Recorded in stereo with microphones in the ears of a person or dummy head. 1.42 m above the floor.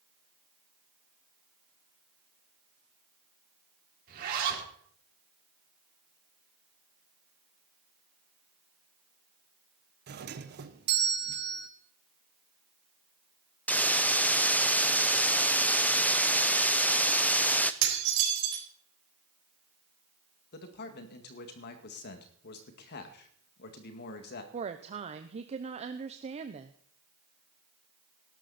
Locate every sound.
4.1 s a zipper: 50° right (ahead or behind), 4 m
10.1 s a doorbell: 55° right (ahead or behind), 1.1 m
13.7 s a hiss: 10° left (ahead or behind), 0.7 m
17.8 s dishes clattering: 80° right, 4 m
20.5 s a man speaking: 55° left (ahead or behind), 2 m
24.5 s a woman speaking: 35° right (ahead or behind), 0.8 m